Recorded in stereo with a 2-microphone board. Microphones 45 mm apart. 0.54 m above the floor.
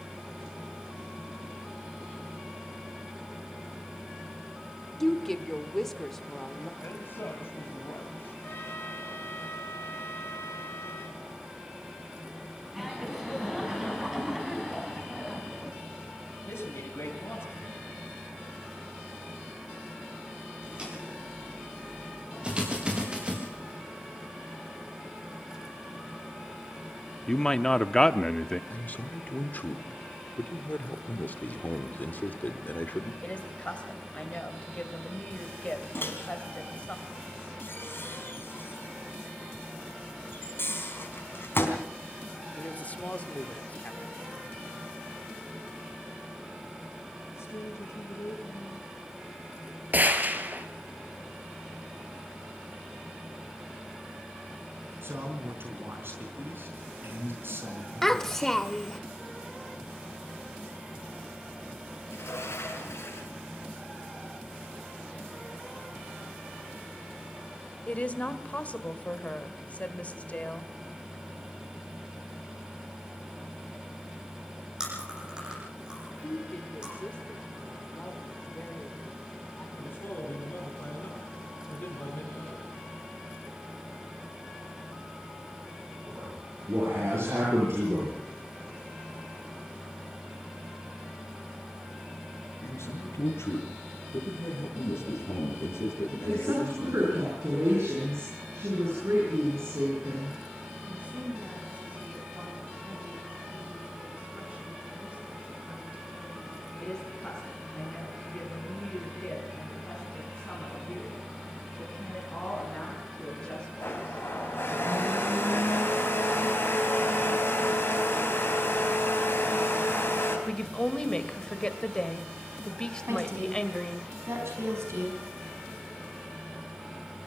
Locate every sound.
5.0 s a woman speaking: 5° left (ahead or behind), 1.5 m
6.8 s a man speaking: 55° left (ahead or behind), 2.5 m
8.4 s a trumpet: 55° left (ahead or behind), 5 m
12.7 s laughter: 10° right (ahead or behind), 5.5 m
16.4 s a man speaking: 65° left (ahead or behind), 8 m
20.6 s footsteps: 25° right (ahead or behind), 9 m; by 23.8 s 20° right (ahead or behind), 6 m
27.3 s a man speaking: 15° left (ahead or behind), 0.6 m
28.7 s a man speaking: 40° left (ahead or behind), 1.3 m
33.2 s a woman speaking: 30° left (ahead or behind), 3.5 m
36.0 s a microwave: 55° left (ahead or behind), 3.5 m
42.5 s a man speaking: 35° left (ahead or behind), 1.5 m
47.3 s a woman speaking: 75° left (ahead or behind), 7 m
49.9 s a gunshot: 40° right (ahead or behind), 2 m
55.0 s a man speaking: 55° right (ahead or behind), 5 m
58.0 s a child speaking: 5° left (ahead or behind), 0.8 m
62.0 s a sliding door: 85° left, 6 m
67.9 s a woman speaking: 35° left (ahead or behind), 1.6 m
74.8 s chewing: 20° right (ahead or behind), 9.5 m
76.2 s a woman speaking: 30° left (ahead or behind), 1.9 m
79.8 s a man speaking: 50° left (ahead or behind), 6 m
86.1 s a man speaking: 80° right, 9 m
92.6 s a man speaking: 70° left (ahead or behind), 6.5 m
96.2 s a woman speaking: 80° right, 7.5 m
100.8 s a woman speaking: 30° right (ahead or behind), 6.5 m
106.8 s a woman speaking: 20° left (ahead or behind), 5 m
113.8 s a blender: 55° left (ahead or behind), 4.5 m
120.5 s a woman speaking: 20° left (ahead or behind), 2.0 m
123.1 s a woman speaking: 75° right (ahead or behind), 5 m